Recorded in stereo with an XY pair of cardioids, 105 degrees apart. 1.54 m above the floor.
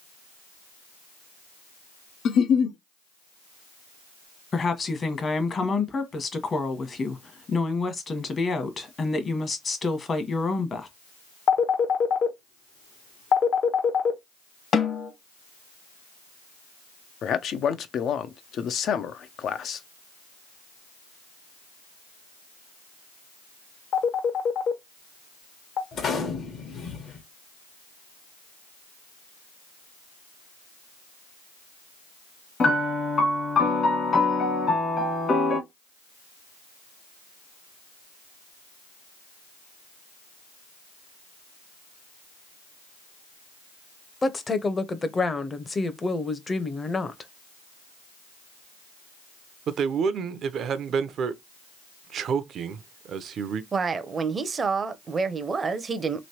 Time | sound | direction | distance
2.2 | a giggle | 65° left | 0.6 m
4.5 | a woman speaking | 35° left | 1.1 m
11.5 | a phone ringing | 65° left | 1.2 m
14.7 | a snare drum | 50° left | 1.5 m
17.2 | a man speaking | 60° left | 0.6 m
23.9 | a phone ringing | 65° left | 1.4 m
25.9 | a gunshot | 60° left | 1.2 m
32.6 | a piano | 40° left | 1.3 m
44.2 | a woman speaking | 25° left | 0.7 m
49.7 | a man speaking | 60° right | 0.6 m
53.7 | a woman speaking | 35° right | 0.6 m